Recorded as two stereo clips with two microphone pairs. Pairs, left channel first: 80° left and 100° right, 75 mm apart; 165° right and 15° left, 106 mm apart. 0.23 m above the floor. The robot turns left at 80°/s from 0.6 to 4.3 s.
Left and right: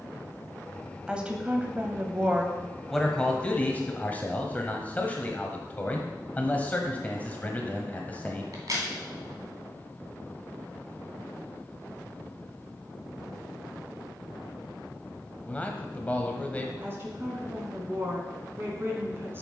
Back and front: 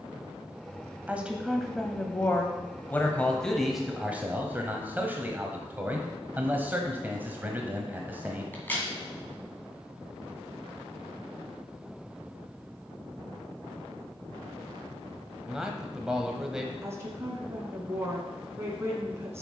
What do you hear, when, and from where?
1.1 s a woman speaking: 40° right, 1.2 m; by 2.6 s 160° right, 1.2 m
2.9 s a man speaking: 165° left, 1.4 m; by 8.4 s 55° left, 1.4 m
8.5 s a crack: 100° right, 2.5 m
15.4 s a man speaking: 85° left, 1.1 m
16.8 s a woman speaking: 50° right, 1.9 m